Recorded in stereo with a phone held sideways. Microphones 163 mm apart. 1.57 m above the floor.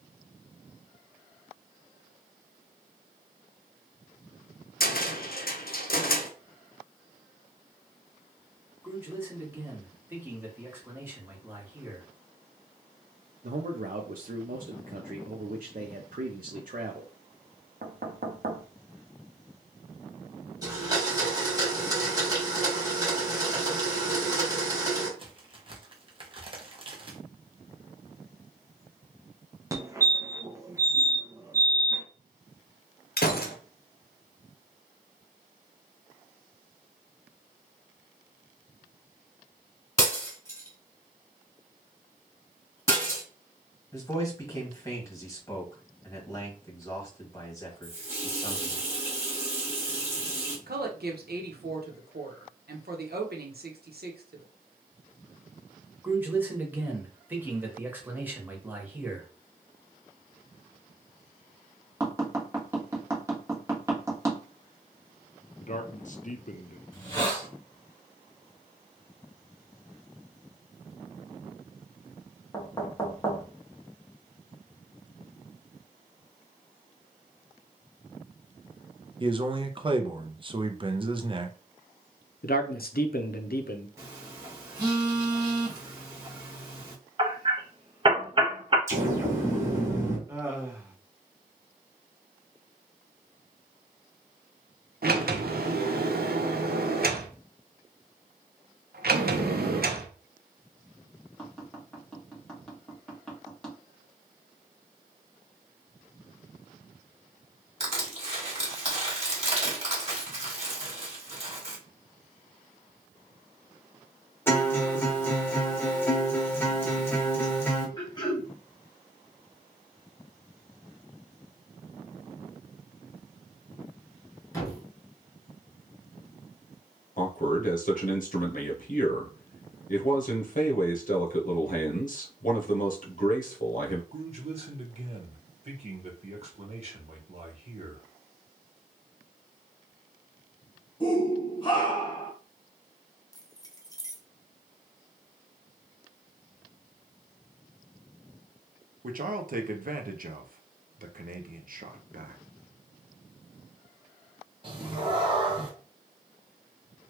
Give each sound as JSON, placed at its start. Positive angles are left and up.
{"t": 4.8, "sound": "a cupboard door", "side_deg": 70, "distance_m": 0.6}
{"t": 8.8, "sound": "a man speaking", "side_deg": -15, "distance_m": 1.4}
{"t": 13.4, "sound": "a man speaking", "side_deg": -60, "distance_m": 0.5}
{"t": 17.8, "sound": "knocking", "side_deg": -75, "distance_m": 0.7}
{"t": 20.6, "sound": "a blender", "side_deg": -25, "distance_m": 1.7}
{"t": 25.2, "sound": "a crack", "side_deg": -35, "distance_m": 0.8}
{"t": 29.7, "sound": "a fire alarm", "side_deg": -20, "distance_m": 0.5}
{"t": 33.2, "sound": "a gunshot", "side_deg": 80, "distance_m": 0.7}
{"t": 40.0, "sound": "breaking glass", "side_deg": 20, "distance_m": 1.8}
{"t": 43.9, "sound": "a man speaking", "side_deg": 20, "distance_m": 1.7}
{"t": 47.8, "sound": "a running tap", "side_deg": -20, "distance_m": 1.8}
{"t": 50.7, "sound": "a woman speaking", "side_deg": -80, "distance_m": 0.9}
{"t": 56.0, "sound": "a man speaking", "side_deg": -10, "distance_m": 1.0}
{"t": 62.0, "sound": "tapping", "side_deg": -20, "distance_m": 1.1}
{"t": 65.6, "sound": "a man speaking", "side_deg": 50, "distance_m": 0.5}
{"t": 66.9, "sound": "a hiss", "side_deg": 25, "distance_m": 1.8}
{"t": 72.5, "sound": "knocking", "side_deg": 20, "distance_m": 1.1}
{"t": 79.2, "sound": "a man speaking", "side_deg": -35, "distance_m": 0.5}
{"t": 82.4, "sound": "a man speaking", "side_deg": 70, "distance_m": 0.5}
{"t": 84.0, "sound": "a phone buzzing", "side_deg": -20, "distance_m": 1.2}
{"t": 87.2, "sound": "hammering", "side_deg": -35, "distance_m": 0.9}
{"t": 88.9, "sound": "an explosion", "side_deg": -25, "distance_m": 1.6}
{"t": 90.3, "sound": "laughter", "side_deg": -20, "distance_m": 0.9}
{"t": 95.0, "sound": "a sliding door", "side_deg": -75, "distance_m": 0.6}
{"t": 101.4, "sound": "tapping", "side_deg": 5, "distance_m": 1.3}
{"t": 107.8, "sound": "crushing", "side_deg": -40, "distance_m": 1.6}
{"t": 114.5, "sound": "a guitar", "side_deg": 15, "distance_m": 1.1}
{"t": 118.0, "sound": "throat clearing", "side_deg": 25, "distance_m": 1.2}
{"t": 124.5, "sound": "a thud", "side_deg": 20, "distance_m": 1.7}
{"t": 127.2, "sound": "a man speaking", "side_deg": 55, "distance_m": 0.8}
{"t": 134.1, "sound": "a man speaking", "side_deg": -45, "distance_m": 1.2}
{"t": 141.0, "sound": "a shout", "side_deg": 30, "distance_m": 1.3}
{"t": 143.3, "sound": "keys jangling", "side_deg": 20, "distance_m": 0.5}
{"t": 149.0, "sound": "a man speaking", "side_deg": -60, "distance_m": 0.6}
{"t": 154.6, "sound": "a cat meowing", "side_deg": -30, "distance_m": 0.9}